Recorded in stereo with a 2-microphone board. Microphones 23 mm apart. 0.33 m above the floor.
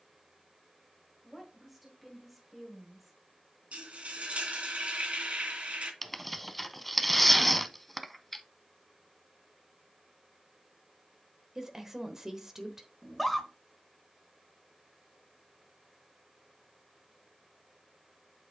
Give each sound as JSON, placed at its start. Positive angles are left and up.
{"t": 1.2, "sound": "a woman speaking", "side_deg": -5, "distance_m": 1.8}
{"t": 3.7, "sound": "frying", "side_deg": -65, "distance_m": 3.0}
{"t": 6.0, "sound": "tearing paper", "side_deg": 0, "distance_m": 0.6}
{"t": 11.6, "sound": "a woman speaking", "side_deg": -20, "distance_m": 1.0}
{"t": 13.0, "sound": "a scream", "side_deg": 0, "distance_m": 1.0}